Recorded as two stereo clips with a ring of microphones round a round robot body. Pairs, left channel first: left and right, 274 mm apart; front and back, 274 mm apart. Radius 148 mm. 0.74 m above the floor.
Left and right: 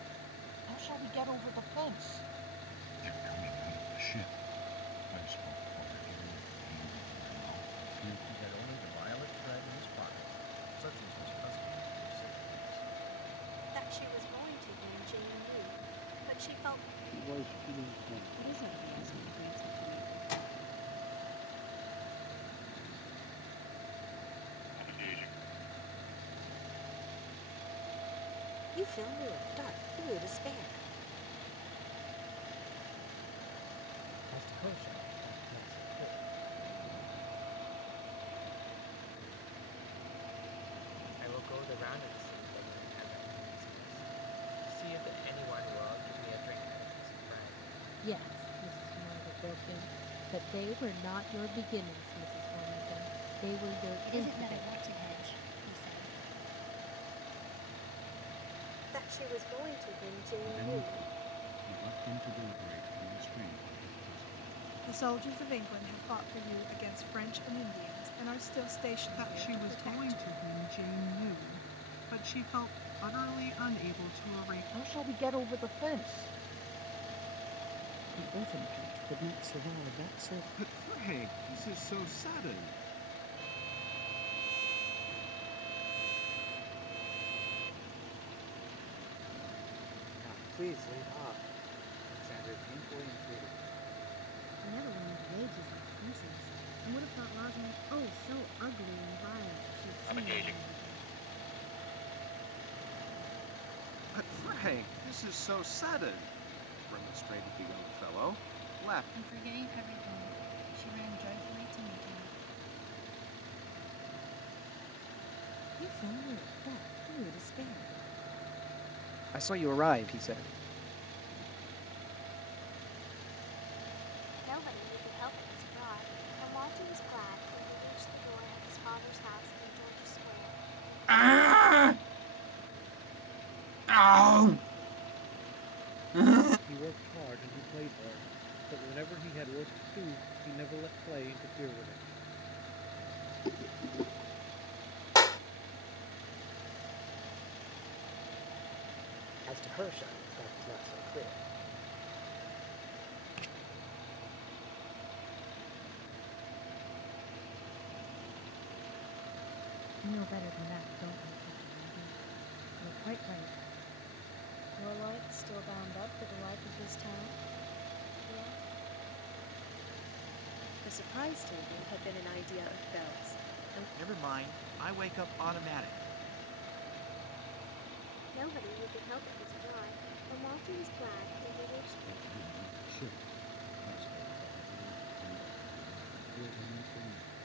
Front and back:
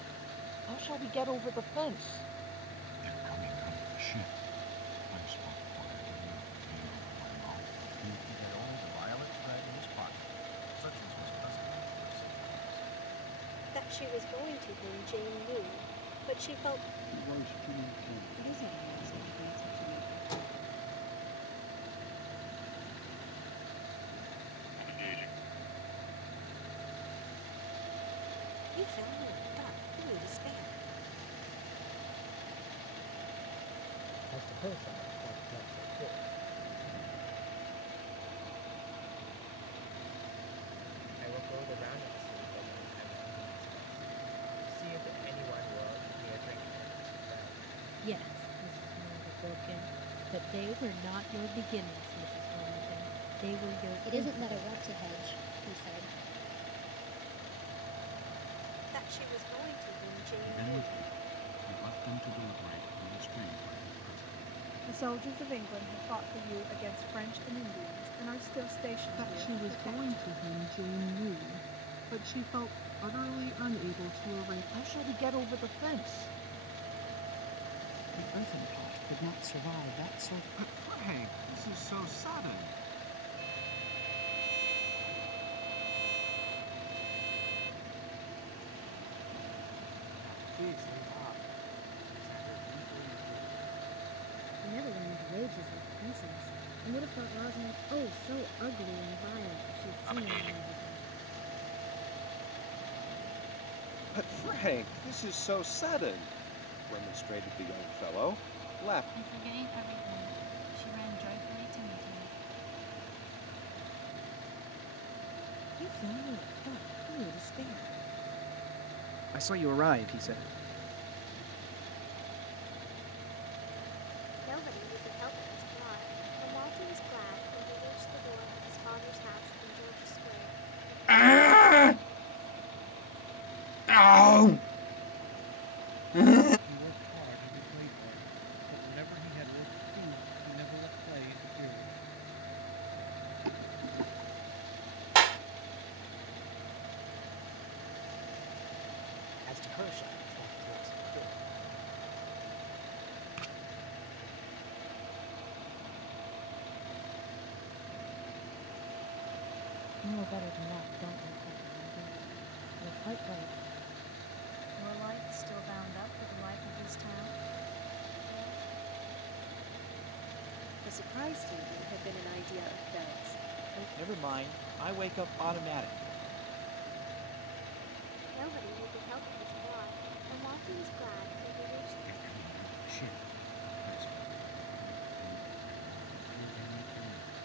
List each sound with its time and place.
0.7 s a woman speaking: 85° right
3.0 s a man speaking: 145° left
8.3 s a man speaking: 35° left
13.7 s a woman speaking: 65° right
17.1 s a man speaking: 5° left
18.4 s a woman speaking: 45° left
20.3 s a microwave: 75° left
24.8 s a man speaking: 45° left
28.8 s a woman speaking: straight behind
34.3 s a man speaking: 75° left
41.2 s a man speaking: 120° left
48.0 s a woman speaking: 150° left
54.0 s a woman speaking: 105° right
58.9 s a woman speaking: 170° right
60.5 s a man speaking: 30° right
64.9 s a woman speaking: 100° left
69.2 s a woman speaking: 105° left
74.7 s a woman speaking: 175° right
78.2 s a woman speaking: 25° right
80.6 s a man speaking: 150° left
83.4 s a violin: 130° right
90.2 s a man speaking: straight behind
94.6 s a woman speaking: 125° right
100.0 s a man speaking: 145° left
104.1 s a man speaking: 65° right
109.2 s a woman speaking: 145° right
115.8 s a woman speaking: 45° left
119.3 s a man speaking: 175° left
124.5 s a woman speaking: 55° left
131.1 s a shout: 50° right
136.7 s a man speaking: 175° left
143.4 s a rattle: 165° left
145.2 s a clap: 165° left
149.5 s a man speaking: 175° right
153.4 s writing: 150° right
160.0 s a woman speaking: 70° left
164.8 s a woman speaking: 160° left
170.8 s a woman speaking: 125° left
174.0 s a man speaking: 115° right
178.3 s a woman speaking: 135° left
182.1 s a man speaking: 15° left